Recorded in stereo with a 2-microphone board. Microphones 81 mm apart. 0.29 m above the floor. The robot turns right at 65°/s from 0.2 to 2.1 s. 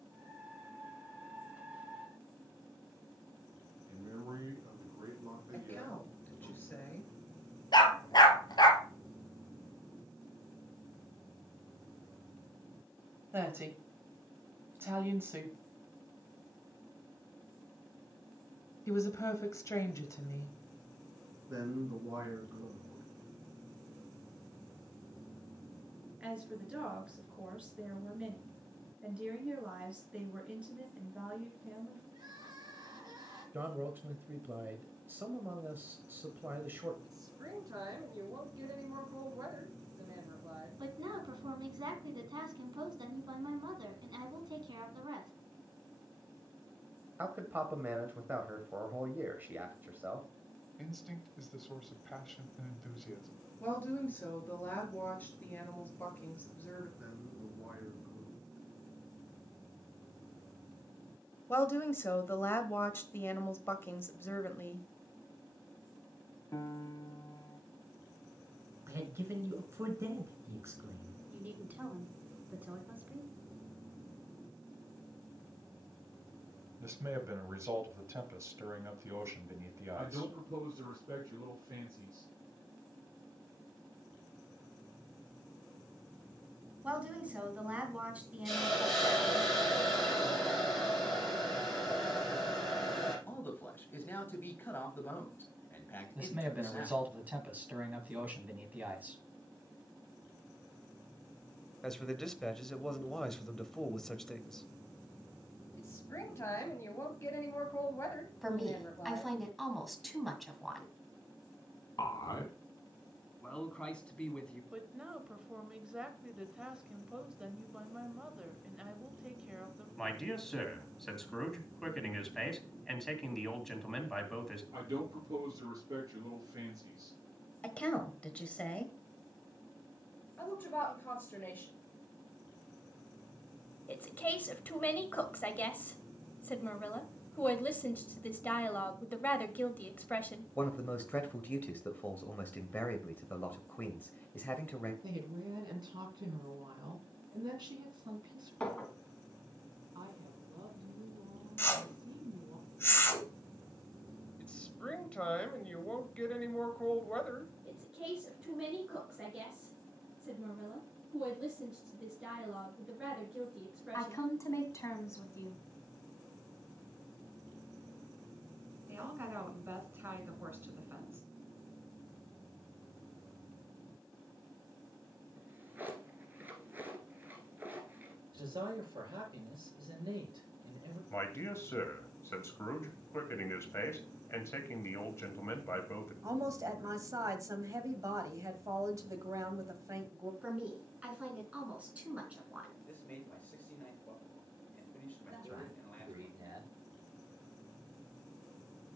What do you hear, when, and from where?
3.9 s a man speaking: 55° right (ahead or behind), 4.5 m
5.5 s a woman speaking: 20° left (ahead or behind), 5 m
7.7 s a dog barking: 65° left (ahead or behind), 1.8 m
13.3 s a woman speaking: 30° right (ahead or behind), 1.8 m
18.9 s a woman speaking: 40° left (ahead or behind), 1.3 m
21.5 s a man speaking: 45° right (ahead or behind), 3 m
26.2 s a woman speaking: 15° right (ahead or behind), 4 m
32.1 s crying: 55° right (ahead or behind), 5 m
33.5 s a man speaking: 25° right (ahead or behind), 1.1 m
37.0 s a woman speaking: 55° right (ahead or behind), 3.5 m
40.8 s a woman speaking: 65° right (ahead or behind), 2 m
47.2 s a man speaking: 25° right (ahead or behind), 1.4 m
50.8 s a man speaking: centre (ahead or behind), 1.8 m
53.6 s a woman speaking: 20° left (ahead or behind), 4 m
57.0 s a man speaking: 15° right (ahead or behind), 3.5 m
61.5 s a woman speaking: 30° left (ahead or behind), 1.0 m
66.5 s a piano: 40° left (ahead or behind), 1.1 m
68.9 s a man speaking: 35° right (ahead or behind), 3.5 m
71.3 s a woman speaking: 25° right (ahead or behind), 2.5 m
76.8 s a man speaking: 40° right (ahead or behind), 1.5 m
80.0 s a man speaking: 45° right (ahead or behind), 3.5 m
86.8 s a woman speaking: 20° right (ahead or behind), 3 m
88.5 s a hiss: 5° left (ahead or behind), 4 m
93.3 s a man speaking: 25° left (ahead or behind), 2 m
96.2 s a man speaking: 20° right (ahead or behind), 2 m
101.8 s a man speaking: 5° left (ahead or behind), 0.9 m
105.8 s a woman speaking: 35° left (ahead or behind), 1.4 m
108.4 s a woman speaking: centre (ahead or behind), 1.9 m
112.0 s a man speaking: 55° left (ahead or behind), 3 m
113.4 s a man speaking: 15° left (ahead or behind), 2 m
114.7 s a woman speaking: 10° right (ahead or behind), 1.0 m
120.0 s a man speaking: 5° left (ahead or behind), 2 m
124.7 s a man speaking: 50° right (ahead or behind), 5.5 m
127.6 s a woman speaking: 15° left (ahead or behind), 1.4 m
130.4 s a woman speaking: 20° left (ahead or behind), 4.5 m
133.9 s a woman speaking: 20° left (ahead or behind), 1.1 m
140.6 s a man speaking: 25° left (ahead or behind), 1.1 m
145.0 s a woman speaking: 65° right (ahead or behind), 3 m
148.6 s a clink: 15° left (ahead or behind), 1.8 m
149.9 s a woman speaking: 65° right (ahead or behind), 3 m
151.6 s a whoosh: 30° left (ahead or behind), 0.9 m
154.4 s a woman speaking: 15° left (ahead or behind), 1.2 m
157.6 s a woman speaking: 10° right (ahead or behind), 3.5 m
163.9 s a woman speaking: 40° left (ahead or behind), 2.5 m
168.9 s a woman speaking: 30° right (ahead or behind), 3.5 m
175.4 s a drawer: 25° right (ahead or behind), 1.7 m
178.3 s a man speaking: 70° right (ahead or behind), 4.5 m
181.1 s a man speaking: 35° left (ahead or behind), 1.9 m
186.2 s a woman speaking: 45° right (ahead or behind), 1.5 m
190.4 s a woman speaking: 15° right (ahead or behind), 4 m
192.9 s a man speaking: 20° left (ahead or behind), 4.5 m
195.3 s a man speaking: 50° right (ahead or behind), 6 m